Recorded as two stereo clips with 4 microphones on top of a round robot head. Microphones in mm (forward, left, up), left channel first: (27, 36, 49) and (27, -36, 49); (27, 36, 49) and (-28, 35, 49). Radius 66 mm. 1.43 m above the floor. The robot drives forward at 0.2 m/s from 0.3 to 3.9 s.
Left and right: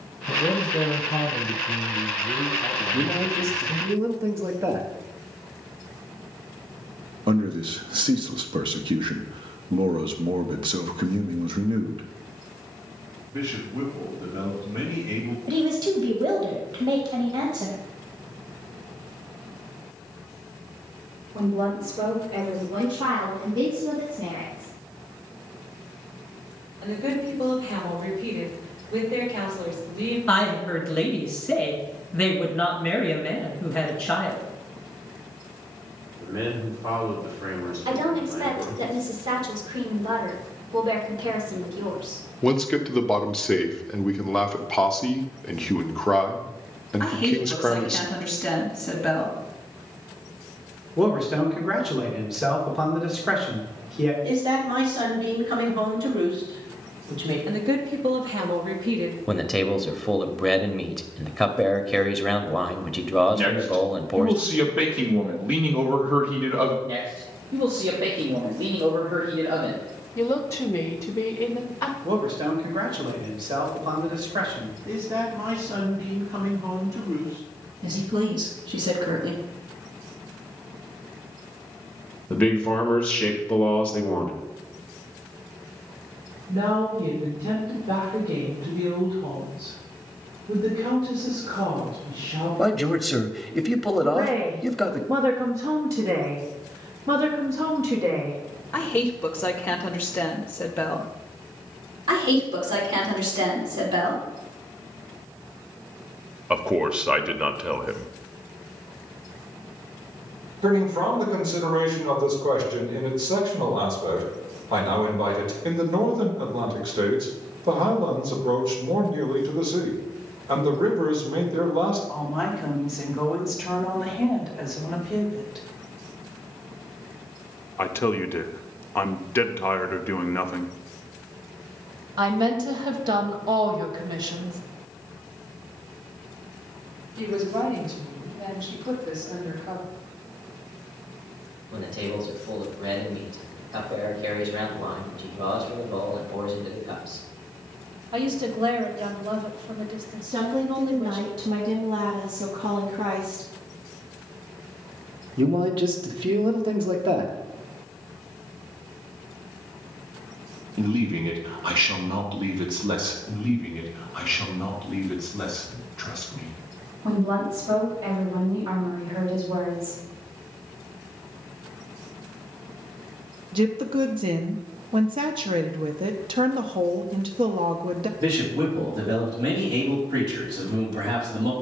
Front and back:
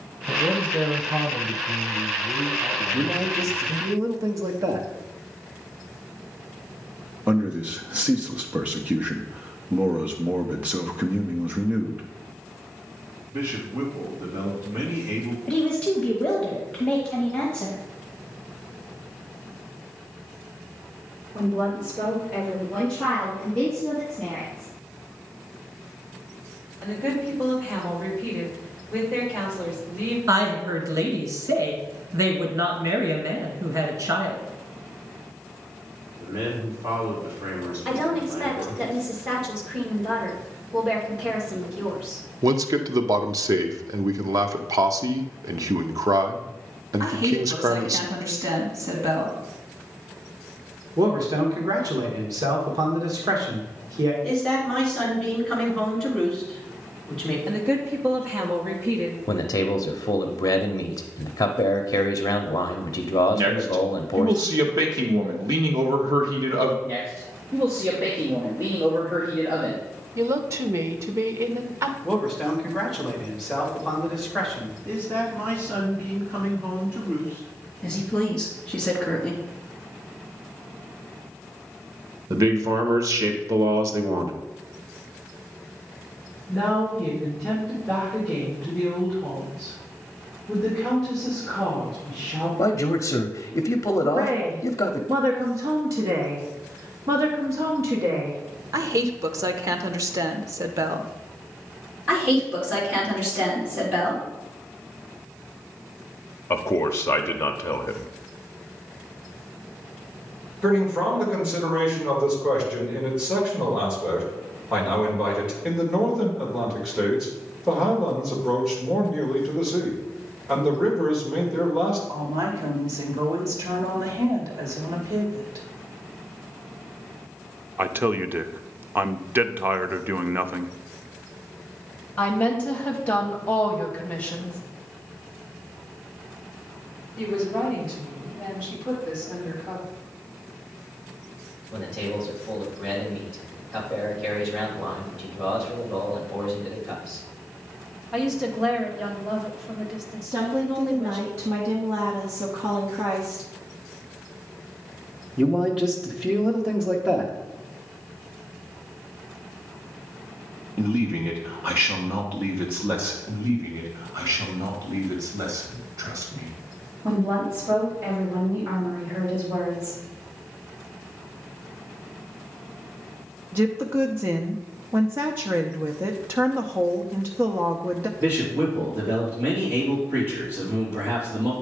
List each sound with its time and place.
0.3 s a man speaking: 130° left, 0.8 m; by 3.9 s 155° left, 1.4 m
2.9 s a man speaking: 140° right, 0.7 m; by 4.9 s 145° right, 0.9 m
7.3 s a man speaking: 110° right, 0.5 m
13.3 s a man speaking: 130° right, 2.5 m
15.5 s a woman speaking: 70° right, 1.2 m
21.3 s a woman speaking: 105° right, 3.5 m
22.7 s a woman speaking: 80° right, 3 m
26.8 s a woman speaking: 115° right, 3.5 m
30.3 s a woman speaking: 165° left, 2 m
36.1 s a man speaking: 135° right, 2.5 m
37.9 s a woman speaking: 105° right, 1.9 m
42.4 s a man speaking: 175° left, 0.6 m
47.0 s a woman speaking: 170° left, 2 m
51.0 s a man speaking: 175° right, 1.1 m
54.2 s a man speaking: 90° right, 4 m
57.5 s a woman speaking: 120° right, 1.2 m
59.3 s a man speaking: 5° left, 0.5 m
63.3 s a man speaking: 165° right, 0.9 m
66.8 s a man speaking: 120° right, 1.5 m
70.2 s a woman speaking: 150° left, 0.7 m
72.0 s a man speaking: 95° right, 2.0 m
74.8 s a man speaking: 130° right, 3.5 m
77.8 s a woman speaking: 85° right, 2.5 m
82.3 s a man speaking: 165° left, 0.9 m
86.5 s a woman speaking: 90° right, 4 m
92.6 s a man speaking: straight ahead, 0.6 m
94.0 s a woman speaking: 140° right, 1.2 m
98.7 s a woman speaking: 160° left, 0.7 m
102.1 s a woman speaking: 110° right, 3 m
106.5 s a man speaking: 15° right, 0.6 m
110.6 s a man speaking: 105° right, 2.5 m
115.6 s a man speaking: 95° right, 1.8 m
122.1 s a woman speaking: 175° right, 1.9 m
127.8 s a man speaking: 140° left, 0.5 m
132.2 s a woman speaking: 65° right, 1.0 m
137.2 s a woman speaking: 105° right, 4 m
141.7 s a man speaking: 100° right, 3 m
148.1 s a woman speaking: 100° right, 1.0 m
150.2 s a woman speaking: 125° right, 1.1 m
155.4 s a man speaking: 100° right, 1.0 m
160.8 s a man speaking: 115° right, 1.2 m
163.3 s a man speaking: 175° left, 1.9 m
167.0 s a woman speaking: 125° right, 3.5 m
173.5 s a woman speaking: 115° right, 0.5 m
178.2 s a man speaking: 120° right, 3 m